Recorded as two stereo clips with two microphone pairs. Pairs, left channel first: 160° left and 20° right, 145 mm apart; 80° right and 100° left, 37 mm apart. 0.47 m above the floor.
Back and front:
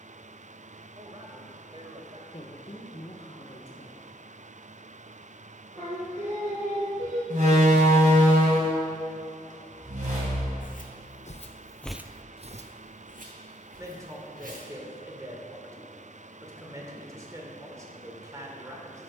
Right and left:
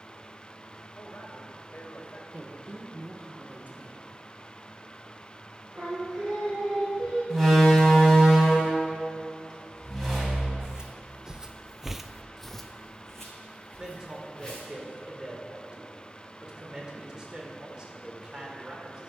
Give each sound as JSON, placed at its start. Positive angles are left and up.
{"t": 0.9, "sound": "a man speaking", "azimuth_deg": -70, "distance_m": 1.6}
{"t": 2.3, "sound": "a woman speaking", "azimuth_deg": 135, "distance_m": 1.0}
{"t": 5.8, "sound": "singing", "azimuth_deg": 15, "distance_m": 4.0}
{"t": 7.3, "sound": "a door slam", "azimuth_deg": 10, "distance_m": 2.5}
{"t": 10.6, "sound": "footsteps", "azimuth_deg": 175, "distance_m": 1.4}
{"t": 13.8, "sound": "a man speaking", "azimuth_deg": 40, "distance_m": 1.8}